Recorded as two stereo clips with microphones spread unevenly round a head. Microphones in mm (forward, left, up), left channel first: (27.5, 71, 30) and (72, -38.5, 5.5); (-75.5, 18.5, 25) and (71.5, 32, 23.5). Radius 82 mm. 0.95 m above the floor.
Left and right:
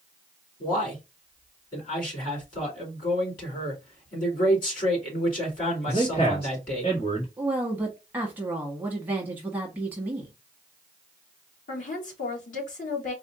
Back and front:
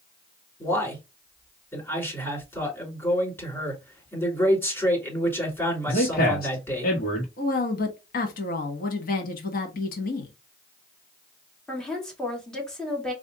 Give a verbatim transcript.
Why? Then I should have thought of going to her in the great strait in which I found They myself on passed. that day. Edward. Well, but after all, what advantage will that be to me? From henceforth Dixon obeyed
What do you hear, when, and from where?
0.6 s a man speaking: 110° left, 3 m
5.9 s a man speaking: 170° left, 1.3 m
7.4 s a woman speaking: 145° right, 1.2 m
11.7 s a woman speaking: 100° left, 2 m